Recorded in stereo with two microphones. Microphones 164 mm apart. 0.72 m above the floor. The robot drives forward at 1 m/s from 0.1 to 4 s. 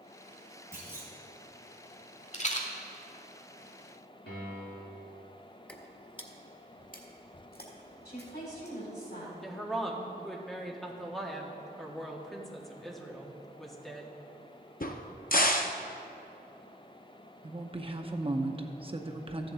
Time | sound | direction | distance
0.7 | a clunk | 15° right (ahead or behind) | 2.5 m
2.3 | a rattle | 40° left (ahead or behind) | 1.4 m
4.3 | a piano | 80° left | 3 m
5.7 | footsteps | 10° left (ahead or behind) | 1.0 m
8.1 | a woman speaking | 75° left (ahead or behind) | 4 m
9.4 | a woman speaking | centre (ahead or behind) | 1.4 m
14.8 | a crack | 55° left (ahead or behind) | 0.7 m
17.4 | a woman speaking | 35° right (ahead or behind) | 0.7 m